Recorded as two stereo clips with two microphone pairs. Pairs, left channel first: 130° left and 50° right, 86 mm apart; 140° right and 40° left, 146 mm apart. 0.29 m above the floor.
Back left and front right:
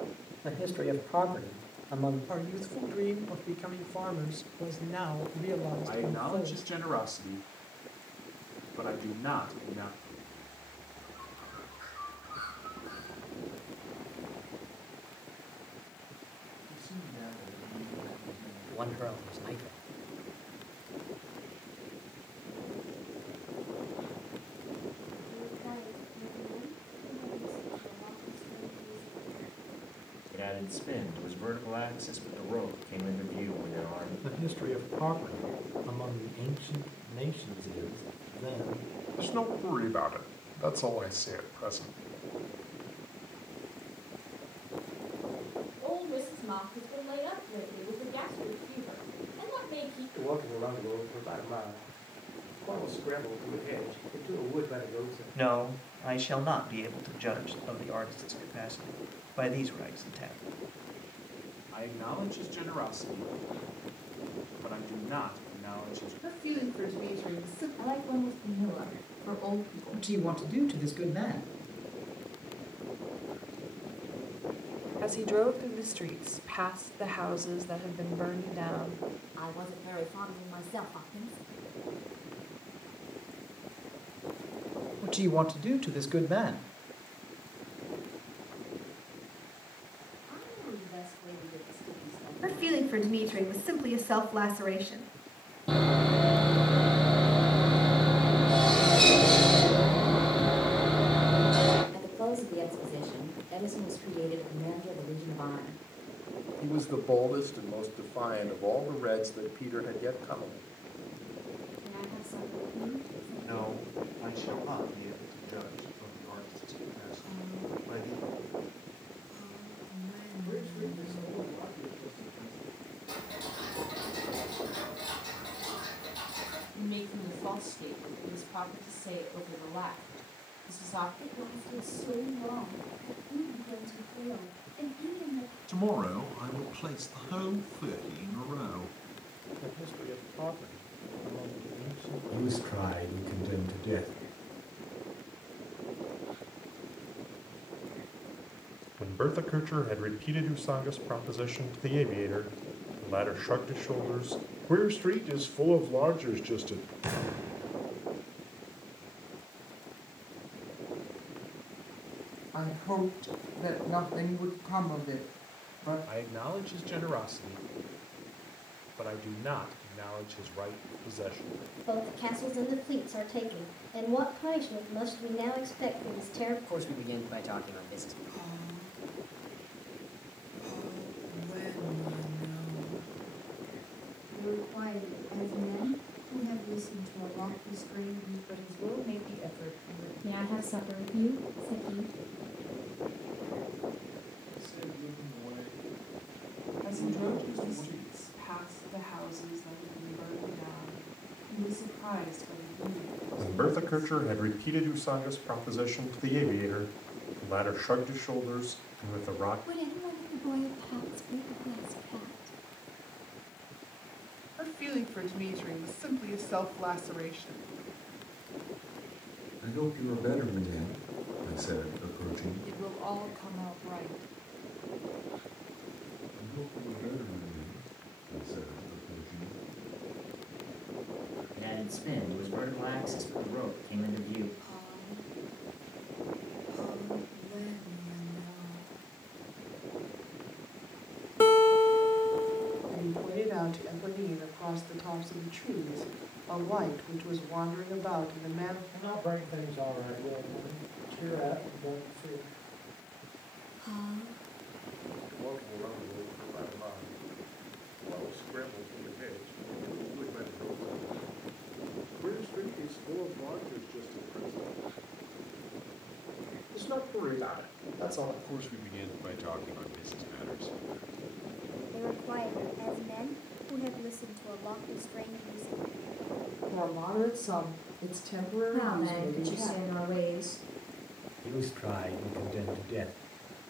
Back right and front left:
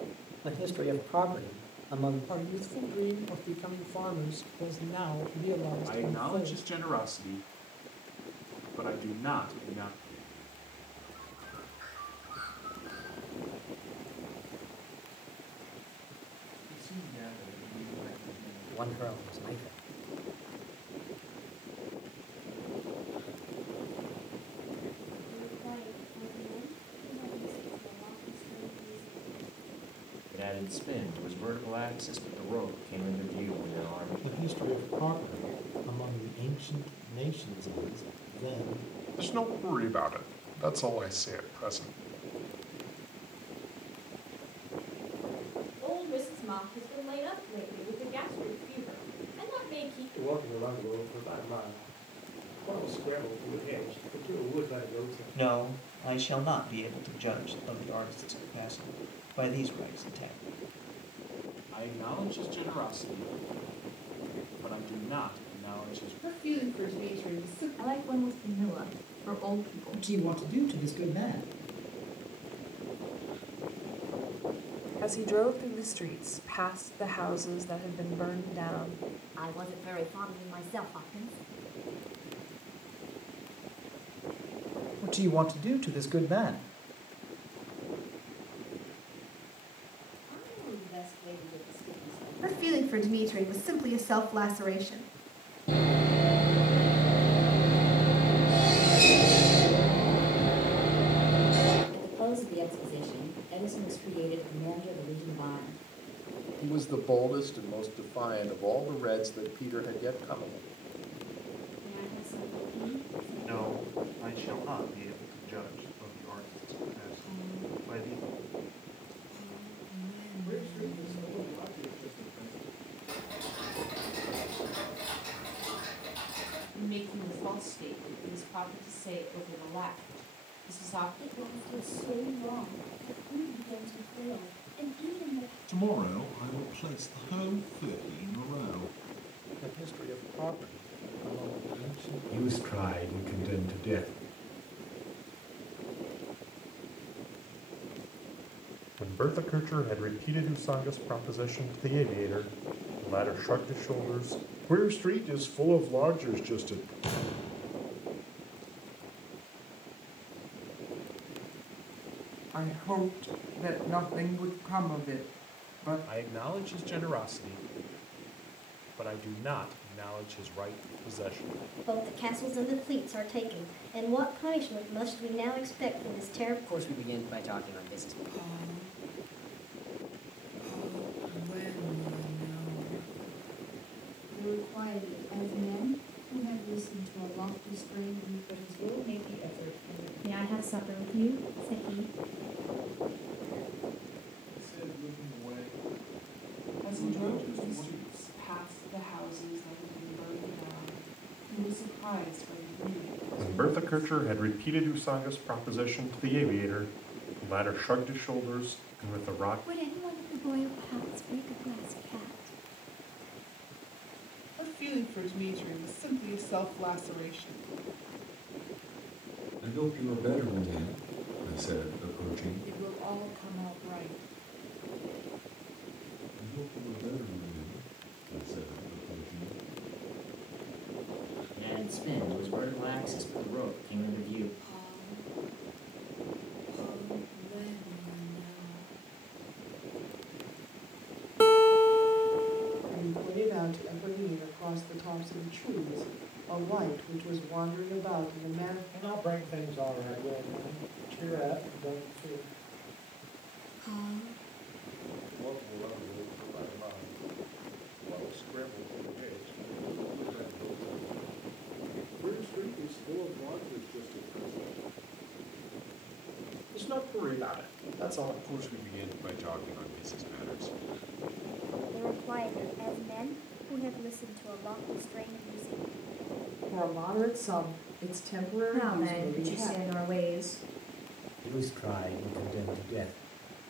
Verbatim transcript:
a history of poverty among our youthful dream of becoming farmers was now realized. I acknowledge his generosity, but I do not acknowledge. One girl was naked. It added spin to his vertical axis, but the rope came into view when their army. The history of property among the ancient nations is then. There's no worry about it. That's all I say at present. Old Missus Mock has been laid up lately with a gastric fever, and that may keep her walking along the road for about a mile. Carl scrambled through a hedge into a wood by the roadside. No, I shall not be able to judge of the artist's capacity by these rags and tackle. I acknowledge his generosity, but I do not acknowledge his... Her feeling for nature is... I like one with vanilla for old people. What do you want to do to this good man? As he drove through the streets, past the houses that had been burned down. I wasn't very fond of him myself, Hopkins. What do you want to do to this good man? Her feeling for Dmitri was simply a self-laceration. At the close of the exposition, Edison was created commander of the Legion of Honor. He was the boldest and most defiant of all the Reds that Peter had yet come among. Can I have some with me? No, I shall not be able to judge of the artist's capacity by the... Making a false statement, it is proper to say it over the laugh. Missus Hopkins was so wrong that we began to fail, and even the... Tomorrow I will place the whole thirty in a row. The history of property among the ancient... He was tried and condemned to death. When Bertha Kircher had repeated Usanga's proposition to the aviator, the latter shrugged his shoulders. Queer Street is full of lodgers just at... I hoped that nothing would come of it, but... I acknowledge his generosity, but I do not acknowledge his right of possession. Both the castles and the fleets are taken, and what punishment must we now expect from this terrible... Of course we begin by talking on business. Required as men who have listened to a lofty strain, but his will made the effort. May I have supper with you? Said he. Said looking away. As he drove through the streets, past the houses that had been burned down, he was surprised by the beauty. When Bertha Kircher had repeated Usanga's proposition to the aviator, the latter shrugged his shoulders, and with a rock... Would anyone at the royal palace break a glass cat? Her feeling for Dmitri was simply a self-laceration. I hope you are better, Renee, I said, approaching. It will all come out right. I hope you are better, Renee, I said, approaching. It added spin to his vertical axis, but the rope came into view. Out to Eponine across the tops of the trees, a light which was wandering about in the manner... And I'll bring things all right, will I? Cheer up and don't fear. Huh? Walking around the road for about a mile, while scrambled through the hedge, into the wood by the roadside. Queer Street is full of lodgers just at present. Let's not worry about it. That's all. Of course we begin by talking on business matters. They were quieter as men who have listened to a lofty strain of music. For a moderate sum, its temporary use may be had. You say in our ways. He was tried and condemned to death.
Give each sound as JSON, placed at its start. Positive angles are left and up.
{"t": 0.4, "sound": "a man speaking", "azimuth_deg": 65, "distance_m": 2.5}
{"t": 2.3, "sound": "a woman speaking", "azimuth_deg": -155, "distance_m": 1.1}
{"t": 5.9, "sound": "a man speaking", "azimuth_deg": 155, "distance_m": 2.5}
{"t": 10.0, "sound": "a bird", "azimuth_deg": 70, "distance_m": 3.5}
{"t": 16.7, "sound": "a man speaking", "azimuth_deg": 95, "distance_m": 3.5}
{"t": 18.7, "sound": "a man speaking", "azimuth_deg": -135, "distance_m": 1.2}
{"t": 25.3, "sound": "a woman speaking", "azimuth_deg": 150, "distance_m": 7.5}
{"t": 30.3, "sound": "a man speaking", "azimuth_deg": 80, "distance_m": 1.9}
{"t": 34.2, "sound": "a man speaking", "azimuth_deg": -165, "distance_m": 1.9}
{"t": 39.2, "sound": "a man speaking", "azimuth_deg": 125, "distance_m": 1.2}
{"t": 45.8, "sound": "a woman speaking", "azimuth_deg": 130, "distance_m": 6.0}
{"t": 50.1, "sound": "a man speaking", "azimuth_deg": 175, "distance_m": 5.0}
{"t": 55.4, "sound": "a man speaking", "azimuth_deg": -155, "distance_m": 1.7}
{"t": 61.7, "sound": "a man speaking", "azimuth_deg": 170, "distance_m": 2.0}
{"t": 66.2, "sound": "a woman speaking", "azimuth_deg": 165, "distance_m": 5.5}
{"t": 67.8, "sound": "a woman speaking", "azimuth_deg": 130, "distance_m": 4.0}
{"t": 69.9, "sound": "a man speaking", "azimuth_deg": -150, "distance_m": 3.0}
{"t": 75.0, "sound": "a woman speaking", "azimuth_deg": -105, "distance_m": 0.9}
{"t": 79.4, "sound": "a woman speaking", "azimuth_deg": 120, "distance_m": 2.5}
{"t": 85.0, "sound": "a man speaking", "azimuth_deg": 15, "distance_m": 1.2}
{"t": 90.3, "sound": "a woman speaking", "azimuth_deg": 175, "distance_m": 6.5}
{"t": 92.4, "sound": "a woman speaking", "azimuth_deg": 5, "distance_m": 1.7}
{"t": 95.7, "sound": "sawing", "azimuth_deg": -150, "distance_m": 4.5}
{"t": 101.9, "sound": "a woman speaking", "azimuth_deg": -175, "distance_m": 4.5}
{"t": 106.6, "sound": "a man speaking", "azimuth_deg": 175, "distance_m": 1.3}
{"t": 111.8, "sound": "a woman speaking", "azimuth_deg": 170, "distance_m": 6.5}
{"t": 113.4, "sound": "a man speaking", "azimuth_deg": 110, "distance_m": 2.5}
{"t": 117.2, "sound": "a woman speaking", "azimuth_deg": 180, "distance_m": 5.0}
{"t": 120.5, "sound": "a man speaking", "azimuth_deg": 135, "distance_m": 4.0}
{"t": 123.1, "sound": "ticking", "azimuth_deg": 140, "distance_m": 4.5}
{"t": 126.8, "sound": "a woman speaking", "azimuth_deg": 150, "distance_m": 8.0}
{"t": 131.2, "sound": "a woman speaking", "azimuth_deg": 165, "distance_m": 4.5}
{"t": 135.7, "sound": "a man speaking", "azimuth_deg": -140, "distance_m": 2.0}
{"t": 139.6, "sound": "a man speaking", "azimuth_deg": 130, "distance_m": 1.1}
{"t": 142.3, "sound": "a man speaking", "azimuth_deg": 140, "distance_m": 3.5}
{"t": 149.0, "sound": "a man speaking", "azimuth_deg": -120, "distance_m": 1.0}
{"t": 154.7, "sound": "a man speaking", "azimuth_deg": 0, "distance_m": 1.1}
{"t": 157.0, "sound": "an explosion", "azimuth_deg": -105, "distance_m": 0.5}
{"t": 162.5, "sound": "a woman speaking", "azimuth_deg": 115, "distance_m": 2.5}
{"t": 166.1, "sound": "a man speaking", "azimuth_deg": -5, "distance_m": 1.0}
{"t": 171.9, "sound": "a woman speaking", "azimuth_deg": 130, "distance_m": 3.0}
{"t": 176.7, "sound": "a man speaking", "azimuth_deg": 160, "distance_m": 1.4}
{"t": 178.2, "sound": "a woman speaking", "azimuth_deg": 155, "distance_m": 1.7}
{"t": 184.3, "sound": "a woman speaking", "azimuth_deg": 165, "distance_m": 3.0}
{"t": 188.5, "sound": "a woman speaking", "azimuth_deg": -175, "distance_m": 5.5}
{"t": 190.2, "sound": "a woman speaking", "azimuth_deg": 115, "distance_m": 7.0}
{"t": 194.5, "sound": "a man speaking", "azimuth_deg": 110, "distance_m": 7.5}
{"t": 196.8, "sound": "a woman speaking", "azimuth_deg": 170, "distance_m": 2.0}
{"t": 203.4, "sound": "a man speaking", "azimuth_deg": 110, "distance_m": 1.8}
{"t": 209.7, "sound": "a woman speaking", "azimuth_deg": 110, "distance_m": 3.0}
{"t": 214.6, "sound": "a woman speaking", "azimuth_deg": -150, "distance_m": 1.7}
{"t": 219.6, "sound": "a man speaking", "azimuth_deg": 90, "distance_m": 4.0}
{"t": 222.7, "sound": "a woman speaking", "azimuth_deg": 45, "distance_m": 2.0}
{"t": 226.4, "sound": "a man speaking", "azimuth_deg": 80, "distance_m": 4.5}
{"t": 231.6, "sound": "a man speaking", "azimuth_deg": 165, "distance_m": 3.5}
{"t": 234.6, "sound": "a woman speaking", "azimuth_deg": 165, "distance_m": 7.5}
{"t": 241.4, "sound": "a guitar", "azimuth_deg": 160, "distance_m": 0.7}
{"t": 242.9, "sound": "a woman speaking", "azimuth_deg": 35, "distance_m": 2.5}
{"t": 248.9, "sound": "a man speaking", "azimuth_deg": 135, "distance_m": 7.0}
{"t": 253.8, "sound": "a woman speaking", "azimuth_deg": 155, "distance_m": 3.5}
{"t": 255.3, "sound": "a man speaking", "azimuth_deg": 10, "distance_m": 2.5}
{"t": 262.2, "sound": "a man speaking", "azimuth_deg": 65, "distance_m": 3.0}
{"t": 266.7, "sound": "a man speaking", "azimuth_deg": 100, "distance_m": 5.5}
{"t": 268.4, "sound": "a man speaking", "azimuth_deg": 75, "distance_m": 1.1}
{"t": 271.9, "sound": "a woman speaking", "azimuth_deg": 100, "distance_m": 1.2}
{"t": 276.7, "sound": "a woman speaking", "azimuth_deg": 110, "distance_m": 3.5}
{"t": 278.7, "sound": "a woman speaking", "azimuth_deg": 110, "distance_m": 3.0}
{"t": 281.4, "sound": "a man speaking", "azimuth_deg": -170, "distance_m": 1.8}